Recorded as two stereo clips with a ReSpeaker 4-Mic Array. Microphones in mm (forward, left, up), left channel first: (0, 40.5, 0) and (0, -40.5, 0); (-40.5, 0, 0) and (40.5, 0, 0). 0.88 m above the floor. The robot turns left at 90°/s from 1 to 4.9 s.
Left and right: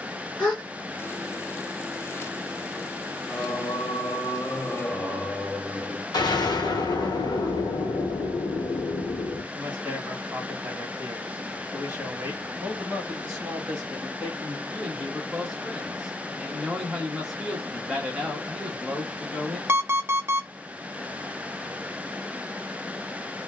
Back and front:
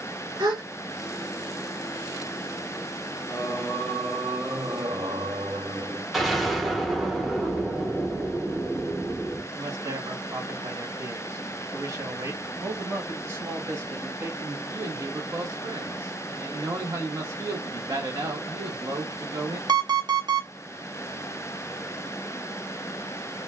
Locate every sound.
0.4 s a gasp: 20° left, 1.8 m
3.3 s singing: 160° left, 1.7 m; by 6.0 s 15° left, 1.7 m
6.1 s an explosion: 90° left, 0.9 m
9.5 s a man speaking: 25° right, 2 m
12.6 s a man speaking: 35° right, 1.4 m
14.7 s a man speaking: 5° right, 1.3 m
19.7 s an alarm clock: 30° right, 0.6 m